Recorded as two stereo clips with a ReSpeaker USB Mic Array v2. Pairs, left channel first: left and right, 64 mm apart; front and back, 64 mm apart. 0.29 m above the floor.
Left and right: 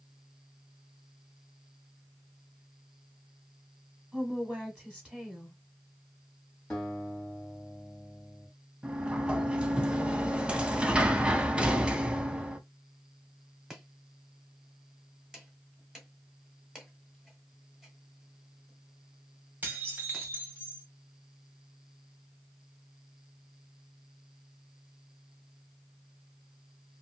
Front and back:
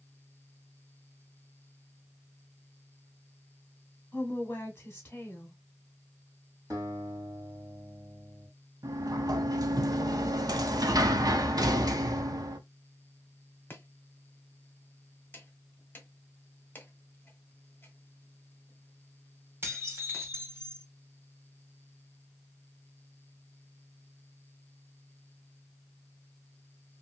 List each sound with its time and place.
4.1 s a woman speaking: 20° right, 1.1 m
6.7 s a guitar: 165° left, 1.9 m
8.8 s a sliding door: 165° right, 0.5 m
13.7 s chopping: 15° right, 1.0 m
19.6 s dishes clattering: 140° right, 0.9 m